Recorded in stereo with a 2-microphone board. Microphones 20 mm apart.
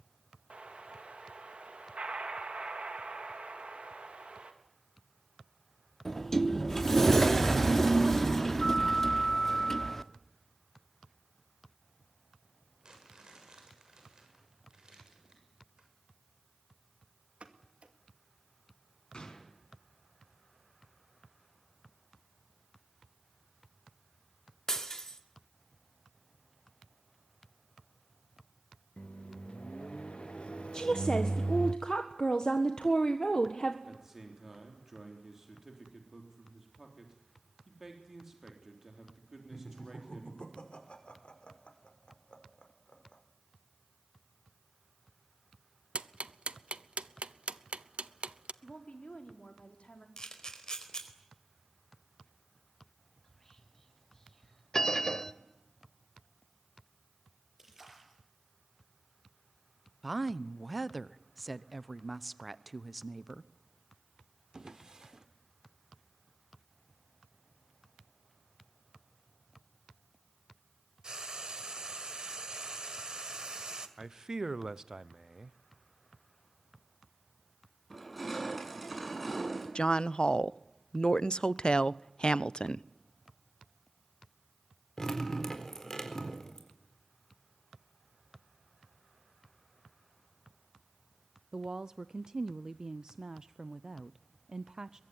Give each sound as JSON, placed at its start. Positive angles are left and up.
{"t": 0.5, "sound": "an explosion", "side_deg": -85, "distance_m": 3.0}
{"t": 6.0, "sound": "a sliding door", "side_deg": 20, "distance_m": 1.2}
{"t": 12.8, "sound": "crumpling", "side_deg": -45, "distance_m": 7.0}
{"t": 17.4, "sound": "a pop", "side_deg": -75, "distance_m": 2.0}
{"t": 19.1, "sound": "a gunshot", "side_deg": 40, "distance_m": 5.0}
{"t": 24.7, "sound": "breaking glass", "side_deg": 20, "distance_m": 1.9}
{"t": 29.0, "sound": "a microwave", "side_deg": 60, "distance_m": 0.6}
{"t": 30.7, "sound": "a woman speaking", "side_deg": 40, "distance_m": 1.6}
{"t": 33.9, "sound": "a man speaking", "side_deg": -25, "distance_m": 3.5}
{"t": 39.5, "sound": "laughter", "side_deg": 60, "distance_m": 5.5}
{"t": 46.0, "sound": "ticking", "side_deg": -75, "distance_m": 0.7}
{"t": 48.6, "sound": "a woman speaking", "side_deg": 65, "distance_m": 4.5}
{"t": 50.2, "sound": "a camera shutter", "side_deg": 40, "distance_m": 4.5}
{"t": 53.2, "sound": "whispering", "side_deg": 15, "distance_m": 2.5}
{"t": 54.7, "sound": "a bell", "side_deg": 25, "distance_m": 1.5}
{"t": 57.6, "sound": "a splash", "side_deg": -15, "distance_m": 6.5}
{"t": 60.0, "sound": "a woman speaking", "side_deg": 5, "distance_m": 0.9}
{"t": 64.5, "sound": "a drawer", "side_deg": -40, "distance_m": 1.6}
{"t": 71.0, "sound": "frying", "side_deg": -40, "distance_m": 2.0}
{"t": 74.0, "sound": "a man speaking", "side_deg": -40, "distance_m": 0.9}
{"t": 77.9, "sound": "crushing", "side_deg": 0, "distance_m": 8.5}
{"t": 79.8, "sound": "a woman speaking", "side_deg": 55, "distance_m": 0.6}
{"t": 85.0, "sound": "dripping", "side_deg": 30, "distance_m": 4.0}
{"t": 91.5, "sound": "a woman speaking", "side_deg": -35, "distance_m": 0.6}